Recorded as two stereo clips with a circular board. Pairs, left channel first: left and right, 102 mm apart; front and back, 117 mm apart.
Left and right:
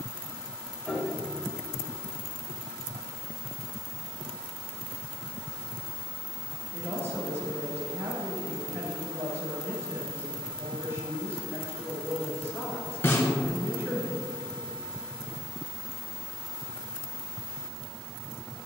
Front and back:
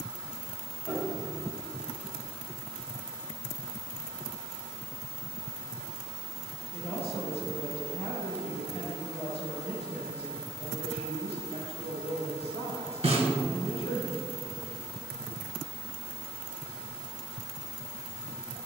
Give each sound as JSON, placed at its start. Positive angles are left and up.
{"t": 0.9, "sound": "a piano", "azimuth_deg": 0, "distance_m": 2.5}
{"t": 6.7, "sound": "a woman speaking", "azimuth_deg": -25, "distance_m": 3.5}
{"t": 13.0, "sound": "a snare drum", "azimuth_deg": 155, "distance_m": 2.5}